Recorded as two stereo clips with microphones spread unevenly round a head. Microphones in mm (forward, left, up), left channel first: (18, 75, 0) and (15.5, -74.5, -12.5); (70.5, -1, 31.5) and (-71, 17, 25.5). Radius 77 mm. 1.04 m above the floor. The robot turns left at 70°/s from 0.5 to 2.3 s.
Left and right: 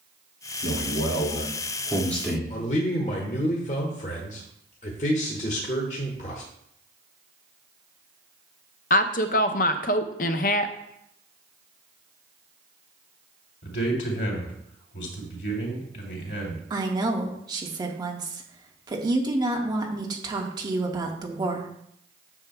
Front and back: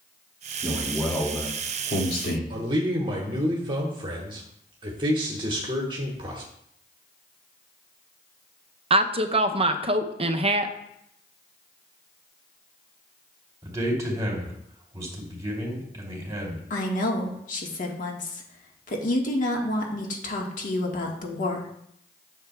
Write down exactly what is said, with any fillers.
Knowing well that homestaying. On leaving my newly found friends, I faced a discouraging prospect. I took off my coat and hat. A day to him was the beginning and the end. I know, she said once, that you do not want me to talk to you about the war.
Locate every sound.
0.6 s a man speaking: 110° left, 2.5 m; by 2.4 s 5° right, 2.5 m
2.5 s a man speaking: 125° left, 1.2 m
8.9 s a woman speaking: 125° left, 0.6 m
13.6 s a man speaking: 110° left, 3 m
16.7 s a woman speaking: 30° right, 1.4 m